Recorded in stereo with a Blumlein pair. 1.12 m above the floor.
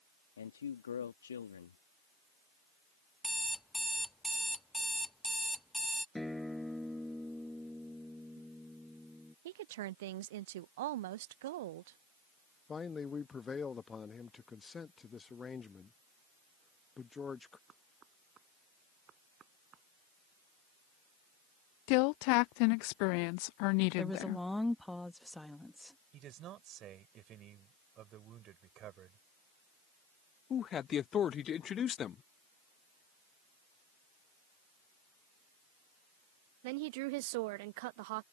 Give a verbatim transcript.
and two girl children. He could turn things into almost gold. Finally, we prevailed upon him to consent to this arrangement. But George Skill, tact, and experience are needed there. was there. a long pause of silence. He does not say if any of the wounded recovered. Who had the authority to introduce them? Then he drew his sword and cut the hawk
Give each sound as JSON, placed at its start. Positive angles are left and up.
{"t": 0.4, "sound": "a man speaking", "azimuth_deg": 70}
{"t": 3.2, "sound": "an alarm clock", "azimuth_deg": 0}
{"t": 6.2, "sound": "a guitar", "azimuth_deg": 5}
{"t": 9.4, "sound": "a woman speaking", "azimuth_deg": -55}
{"t": 12.7, "sound": "a man speaking", "azimuth_deg": 15}
{"t": 17.7, "sound": "knocking", "azimuth_deg": -25}
{"t": 21.9, "sound": "a woman speaking", "azimuth_deg": 45}
{"t": 24.0, "sound": "a woman speaking", "azimuth_deg": 5}
{"t": 26.1, "sound": "a man speaking", "azimuth_deg": -30}
{"t": 30.5, "sound": "a man speaking", "azimuth_deg": 25}
{"t": 36.6, "sound": "a woman speaking", "azimuth_deg": -50}